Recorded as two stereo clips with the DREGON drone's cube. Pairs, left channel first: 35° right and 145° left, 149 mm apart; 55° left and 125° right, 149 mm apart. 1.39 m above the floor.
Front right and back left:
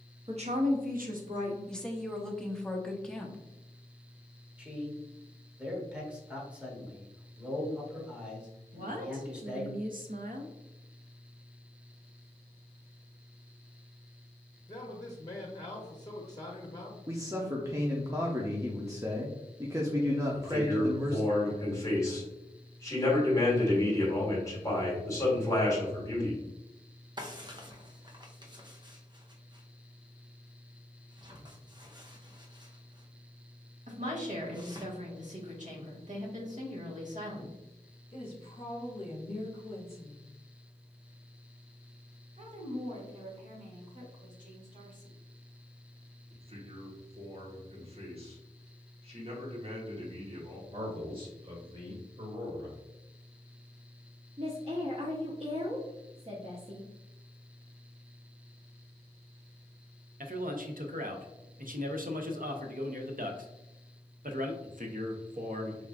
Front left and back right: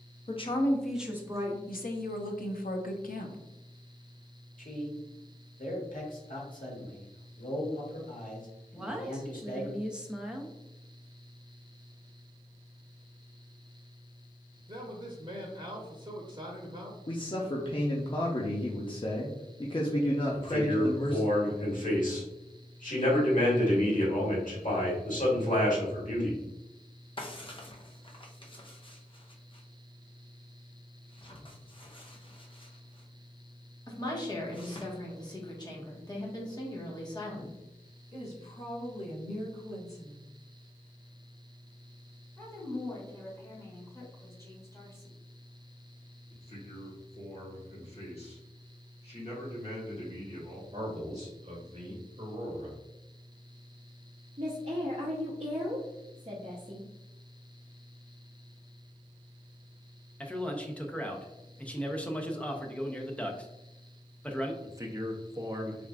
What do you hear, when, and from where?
0.3 s a woman speaking: 95° left, 0.6 m; by 1.6 s 170° left, 1.1 m
1.7 s a woman speaking: 50° left, 0.6 m
4.6 s a man speaking: 65° left, 1.2 m
8.7 s a woman speaking: 150° left, 0.6 m
14.7 s a man speaking: 85° right, 0.6 m
17.1 s a man speaking: 85° left, 0.5 m
20.3 s a man speaking: 35° left, 1.6 m
27.2 s a drawer: 95° left, 0.7 m
33.9 s a woman speaking: 115° left, 1.2 m
38.1 s a woman speaking: 15° left, 1.3 m
42.4 s a woman speaking: 125° left, 1.8 m
46.3 s a man speaking: 100° left, 1.4 m
50.7 s a man speaking: 175° right, 1.1 m
54.4 s a woman speaking: 170° right, 0.7 m
60.2 s a man speaking: 135° left, 0.6 m
64.6 s a man speaking: 170° left, 0.7 m